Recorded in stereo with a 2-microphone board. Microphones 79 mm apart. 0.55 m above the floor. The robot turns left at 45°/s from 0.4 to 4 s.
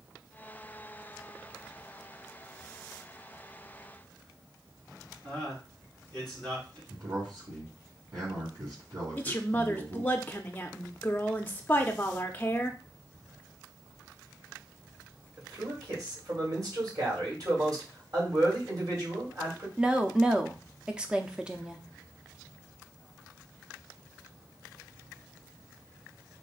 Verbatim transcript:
Ah, it's not. Brovsky, anarchist, delicate. It's your mother's blood coming out, girl, in spite of all our care. Through a kiss from a minstrel's gallery to a most unworthy individual and... No, no, exclaimed Virginia.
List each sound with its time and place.
5.2 s a man speaking: 65° right (ahead or behind), 4 m
6.9 s a man speaking: 70° right (ahead or behind), 4 m
9.2 s a woman speaking: 25° left (ahead or behind), 0.6 m
15.4 s a man speaking: 55° right (ahead or behind), 3 m
19.8 s a woman speaking: 10° right (ahead or behind), 0.6 m